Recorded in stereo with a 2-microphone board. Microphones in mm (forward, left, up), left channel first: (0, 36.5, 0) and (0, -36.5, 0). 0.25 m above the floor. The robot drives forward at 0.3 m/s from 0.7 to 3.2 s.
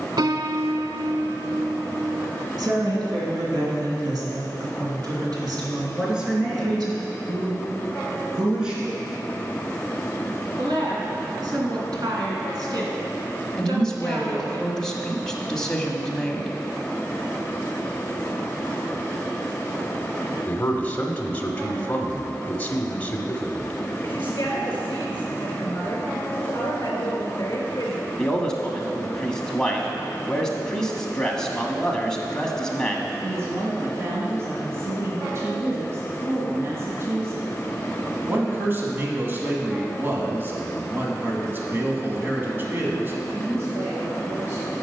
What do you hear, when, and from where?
0.2 s a piano: 75° right (ahead or behind), 0.5 m; by 2.5 s 45° right (ahead or behind), 0.7 m
2.6 s a woman speaking: 65° right (ahead or behind), 3 m
5.9 s a woman speaking: 10° right (ahead or behind), 3 m
10.6 s a woman speaking: 65° right (ahead or behind), 3 m
13.6 s a woman speaking: 10° left (ahead or behind), 1.4 m
20.4 s a man speaking: 20° left (ahead or behind), 1.0 m
24.0 s a woman speaking: 30° left (ahead or behind), 4 m
28.2 s a man speaking: 10° left (ahead or behind), 1.4 m
33.2 s a woman speaking: 40° right (ahead or behind), 1.6 m
38.3 s a man speaking: 30° right (ahead or behind), 2.0 m
43.3 s a woman speaking: 35° right (ahead or behind), 3 m